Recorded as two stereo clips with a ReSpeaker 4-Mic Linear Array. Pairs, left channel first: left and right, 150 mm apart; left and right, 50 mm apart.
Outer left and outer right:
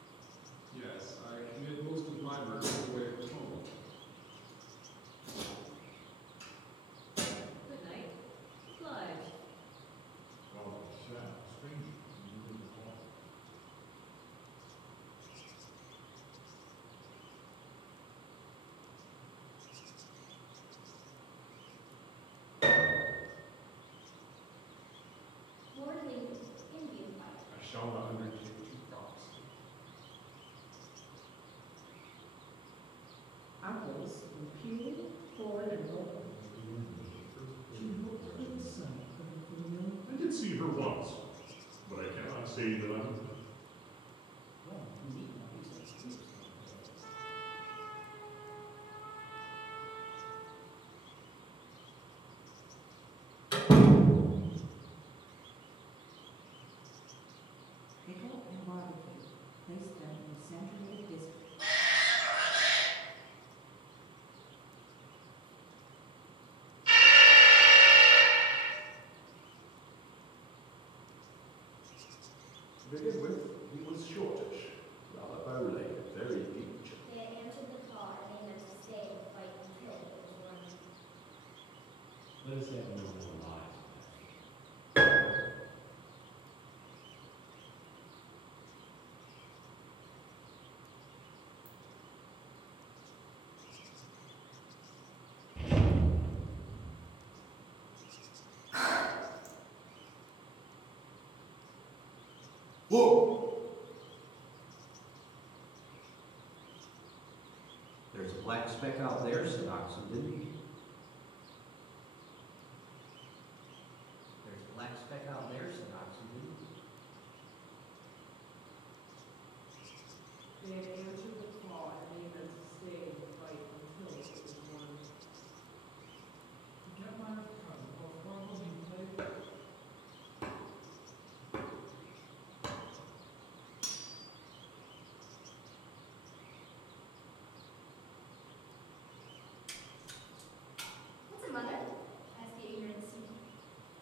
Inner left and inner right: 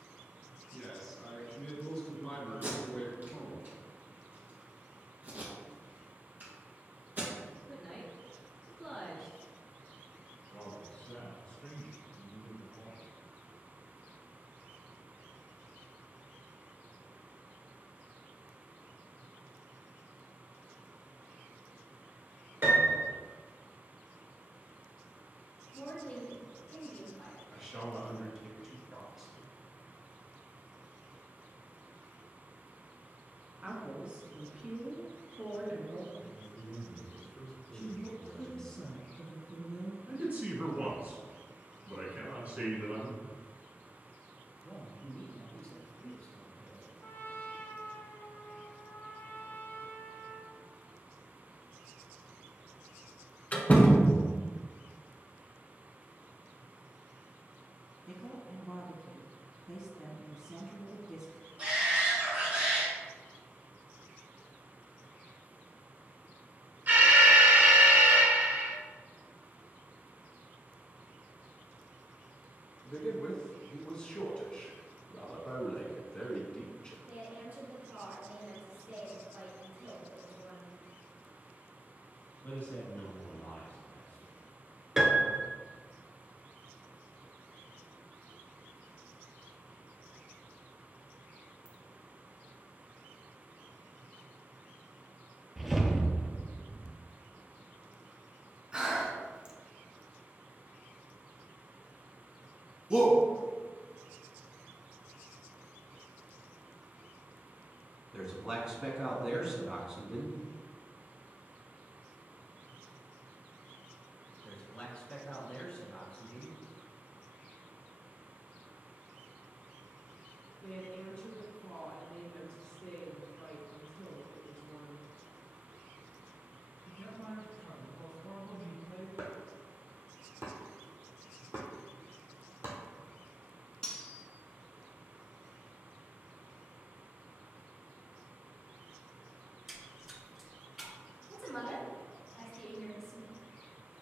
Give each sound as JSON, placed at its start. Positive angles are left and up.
{"t": 0.7, "sound": "a man speaking", "side_deg": -10, "distance_m": 1.4}
{"t": 2.6, "sound": "tape being pulled", "side_deg": -40, "distance_m": 1.7}
{"t": 7.7, "sound": "a woman speaking", "side_deg": -5, "distance_m": 1.1}
{"t": 10.5, "sound": "a man speaking", "side_deg": 25, "distance_m": 1.2}
{"t": 22.6, "sound": "a piano", "side_deg": -50, "distance_m": 1.3}
{"t": 25.7, "sound": "a woman speaking", "side_deg": 35, "distance_m": 1.9}
{"t": 27.5, "sound": "a man speaking", "side_deg": -10, "distance_m": 1.9}
{"t": 33.6, "sound": "a woman speaking", "side_deg": -25, "distance_m": 1.1}
{"t": 36.2, "sound": "a man speaking", "side_deg": 10, "distance_m": 1.2}
{"t": 37.7, "sound": "a woman speaking", "side_deg": 15, "distance_m": 1.2}
{"t": 40.1, "sound": "a man speaking", "side_deg": -35, "distance_m": 1.3}
{"t": 44.6, "sound": "a man speaking", "side_deg": 25, "distance_m": 1.4}
{"t": 47.0, "sound": "a trumpet", "side_deg": 50, "distance_m": 0.8}
{"t": 53.5, "sound": "a door slam", "side_deg": 35, "distance_m": 0.8}
{"t": 58.1, "sound": "a woman speaking", "side_deg": -15, "distance_m": 1.3}
{"t": 61.6, "sound": "a shout", "side_deg": -30, "distance_m": 1.5}
{"t": 66.9, "sound": "an alarm", "side_deg": -40, "distance_m": 1.0}
{"t": 72.8, "sound": "a man speaking", "side_deg": 20, "distance_m": 1.1}
{"t": 77.0, "sound": "a woman speaking", "side_deg": -40, "distance_m": 1.4}
{"t": 82.4, "sound": "a man speaking", "side_deg": 40, "distance_m": 1.6}
{"t": 85.0, "sound": "a piano", "side_deg": -10, "distance_m": 0.6}
{"t": 91.7, "sound": "a ringtone", "side_deg": -10, "distance_m": 0.9}
{"t": 95.6, "sound": "a whoosh", "side_deg": -5, "distance_m": 0.6}
{"t": 98.7, "sound": "breathing", "side_deg": -20, "distance_m": 0.7}
{"t": 102.9, "sound": "a shout", "side_deg": -20, "distance_m": 1.3}
{"t": 108.1, "sound": "a man speaking", "side_deg": -15, "distance_m": 1.2}
{"t": 114.4, "sound": "a man speaking", "side_deg": 25, "distance_m": 1.3}
{"t": 120.6, "sound": "a woman speaking", "side_deg": 25, "distance_m": 1.7}
{"t": 126.8, "sound": "a man speaking", "side_deg": 20, "distance_m": 1.4}
{"t": 129.2, "sound": "chopping", "side_deg": -50, "distance_m": 1.2}
{"t": 133.8, "sound": "cutlery clinking", "side_deg": 20, "distance_m": 0.8}
{"t": 139.7, "sound": "a splash", "side_deg": 0, "distance_m": 1.0}
{"t": 141.3, "sound": "a woman speaking", "side_deg": 10, "distance_m": 1.2}